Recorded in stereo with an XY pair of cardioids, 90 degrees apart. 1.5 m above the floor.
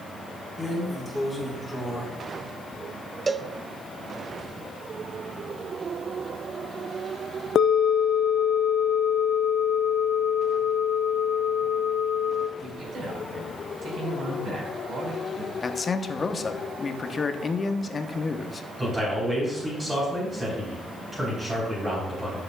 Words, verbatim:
in and closing the drawer. At Santa Rosa, we procured Indians and canoes. Don't I always speak softly? Said he, turning sharply round upon him.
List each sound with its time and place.
0.6 s a drawer: 10° left, 3 m
3.3 s a cowbell: 35° right, 0.6 m
7.5 s a bell: 70° left, 0.6 m
12.6 s a man speaking: 60° right, 5 m
15.6 s a man speaking: 40° left, 0.9 m
18.8 s a man speaking: 25° right, 4 m